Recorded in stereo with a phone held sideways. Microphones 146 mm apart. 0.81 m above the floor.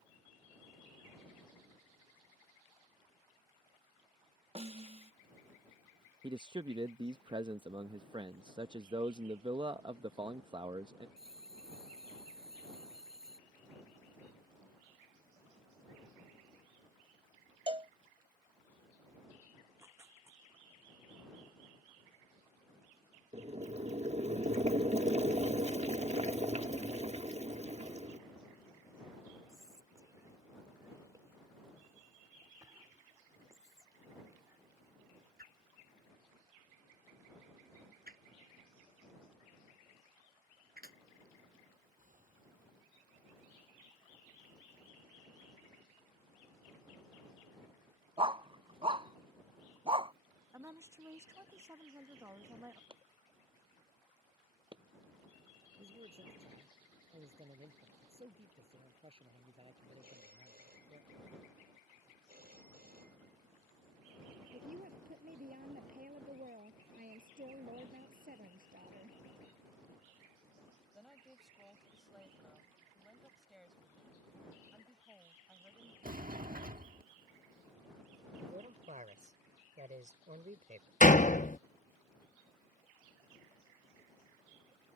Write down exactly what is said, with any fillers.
He distributed these presents among his friends, such as those in the Villa of the Falling Flowers and I managed to raise twenty-seven hundred dollars on my own. His words at the time, I was done an impact. So deep was their impression on me that I committed them in mind. If you had put me beyond the pale of the world, I am still Lord Mount Severn's daughter. Then I gave scroll to the slave girl, who went upstairs with me, and behold, I heard him. Lord of Claris. That is, on read paper.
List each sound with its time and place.
4.5 s a snare drum: 40° right (ahead or behind)
6.2 s a man speaking: 30° right (ahead or behind)
11.2 s a bell: 5° right (ahead or behind)
17.7 s a cowbell: 35° right (ahead or behind)
19.6 s tearing paper: 15° right (ahead or behind)
23.3 s boiling: 45° right (ahead or behind)
29.5 s whispering: 25° right (ahead or behind)
35.4 s a whoosh: 85° right
42.0 s an explosion: 60° right (ahead or behind)
48.2 s a dog barking: 35° right (ahead or behind)
50.5 s a woman speaking: 20° right (ahead or behind)
52.9 s a clap: 35° right (ahead or behind)
55.8 s a man speaking: 40° right (ahead or behind)
60.0 s a phone ringing: 75° right (ahead or behind)
64.5 s a woman speaking: 70° right (ahead or behind)
70.9 s a woman speaking: centre (ahead or behind)
76.0 s a sliding door: 70° right (ahead or behind)
78.4 s a man speaking: 55° right (ahead or behind)
81.0 s a door slam: 60° left (ahead or behind)